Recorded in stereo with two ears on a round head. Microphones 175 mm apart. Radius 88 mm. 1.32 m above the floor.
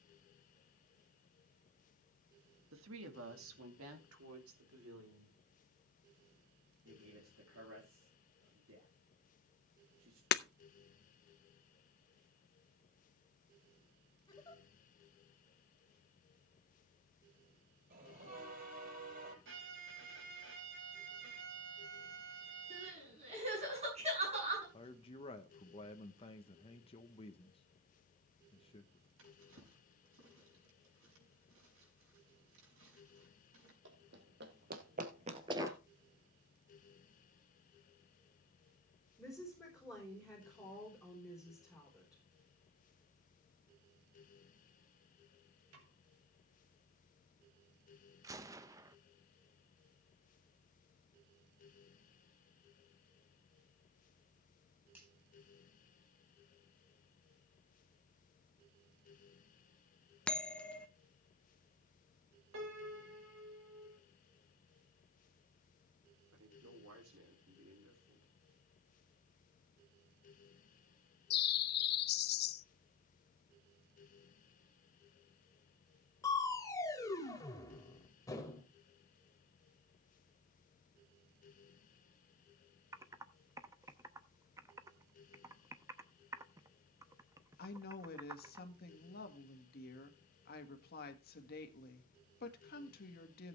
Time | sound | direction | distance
2.7 | a woman speaking | 70° right (ahead or behind) | 1.7 m
6.8 | a man speaking | 80° right | 3 m
10.3 | breaking glass | 55° left (ahead or behind) | 0.6 m
14.3 | a giggle | 20° left (ahead or behind) | 3 m
17.9 | a bell | 45° right (ahead or behind) | 6 m
19.4 | a violin | 70° right (ahead or behind) | 3 m
22.7 | crying | 35° right (ahead or behind) | 8.5 m
24.7 | a man speaking | 30° left (ahead or behind) | 0.9 m
29.2 | a drawer | 75° right (ahead or behind) | 6.5 m
33.9 | running footsteps | 65° right (ahead or behind) | 3 m
39.2 | a woman speaking | centre (ahead or behind) | 4.5 m
45.7 | a snare drum | 90° right | 3.5 m
48.2 | a gunshot | 15° right (ahead or behind) | 0.7 m
54.9 | a finger snap | 10° right (ahead or behind) | 9 m
60.3 | a bell | 5° left (ahead or behind) | 1.1 m
62.5 | a piano | 70° right (ahead or behind) | 4.5 m
66.3 | a man speaking | 85° right | 3 m
71.3 | a bird | 55° left (ahead or behind) | 0.5 m
76.2 | crushing | 20° left (ahead or behind) | 1.6 m
82.9 | typing on a keyboard | 15° right (ahead or behind) | 0.8 m
87.6 | a woman speaking | 55° left (ahead or behind) | 1.7 m